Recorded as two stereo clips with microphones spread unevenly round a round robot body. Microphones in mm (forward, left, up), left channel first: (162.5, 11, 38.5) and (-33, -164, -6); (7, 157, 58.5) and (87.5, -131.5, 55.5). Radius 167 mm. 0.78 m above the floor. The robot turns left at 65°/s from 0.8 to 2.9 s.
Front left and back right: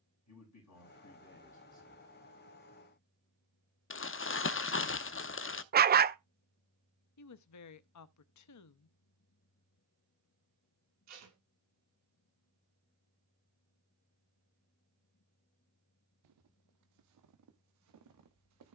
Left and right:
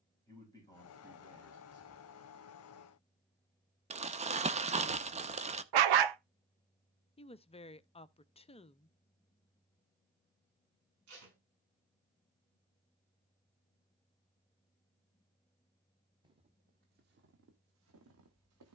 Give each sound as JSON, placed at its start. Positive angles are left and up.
{"t": 0.3, "sound": "a man speaking", "azimuth_deg": 30, "distance_m": 5.5}
{"t": 3.9, "sound": "crumpling", "azimuth_deg": -5, "distance_m": 1.0}
{"t": 5.7, "sound": "a dog barking", "azimuth_deg": -80, "distance_m": 0.9}
{"t": 7.2, "sound": "a woman speaking", "azimuth_deg": 35, "distance_m": 0.8}
{"t": 11.1, "sound": "tape being pulled", "azimuth_deg": -120, "distance_m": 6.5}
{"t": 16.2, "sound": "footsteps", "azimuth_deg": -150, "distance_m": 1.2}